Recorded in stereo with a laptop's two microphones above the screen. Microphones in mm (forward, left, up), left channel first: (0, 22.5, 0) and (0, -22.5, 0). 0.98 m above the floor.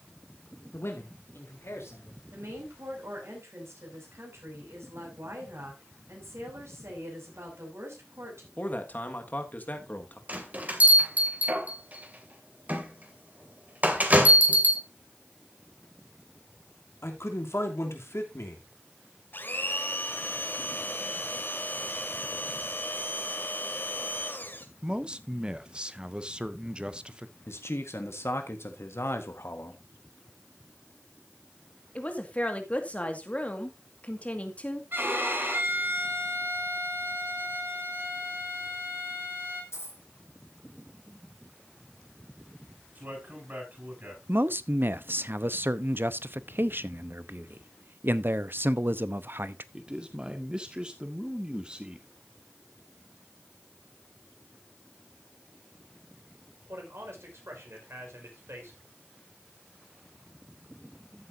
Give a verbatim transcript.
the women in comparison. The main port or entrance to this country is La Guaira, and sailors say it is about the worst port to... Or that time I talked as that girl talked. I couldn't find one to fit me. Most myths have a certain justification. His cheeks and the sockets of his eyes were hollow. It was a fairly good-sized room, containing two... So I've come back to look at. Most myths have a certain justification in their beauty, in their symbolism of height. It is my mistress the moon you see. What an honest expression it has in its face.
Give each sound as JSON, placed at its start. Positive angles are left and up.
{"t": 0.7, "sound": "a man speaking", "side_deg": 65, "distance_m": 2.0}
{"t": 2.3, "sound": "a woman speaking", "side_deg": -75, "distance_m": 6.5}
{"t": 8.6, "sound": "a man speaking", "side_deg": 40, "distance_m": 1.6}
{"t": 10.3, "sound": "a bell", "side_deg": -35, "distance_m": 2.5}
{"t": 17.0, "sound": "a man speaking", "side_deg": 75, "distance_m": 3.0}
{"t": 19.3, "sound": "a blender", "side_deg": 50, "distance_m": 2.0}
{"t": 24.8, "sound": "a man speaking", "side_deg": -20, "distance_m": 0.7}
{"t": 27.5, "sound": "a man speaking", "side_deg": 75, "distance_m": 1.4}
{"t": 31.9, "sound": "a woman speaking", "side_deg": 30, "distance_m": 1.8}
{"t": 34.9, "sound": "a violin", "side_deg": -55, "distance_m": 2.5}
{"t": 39.7, "sound": "a dropped coin", "side_deg": 80, "distance_m": 4.0}
{"t": 43.0, "sound": "a man speaking", "side_deg": -40, "distance_m": 9.0}
{"t": 44.3, "sound": "a man speaking", "side_deg": -55, "distance_m": 0.8}
{"t": 49.7, "sound": "a man speaking", "side_deg": -20, "distance_m": 1.7}
{"t": 56.7, "sound": "a man speaking", "side_deg": -75, "distance_m": 5.0}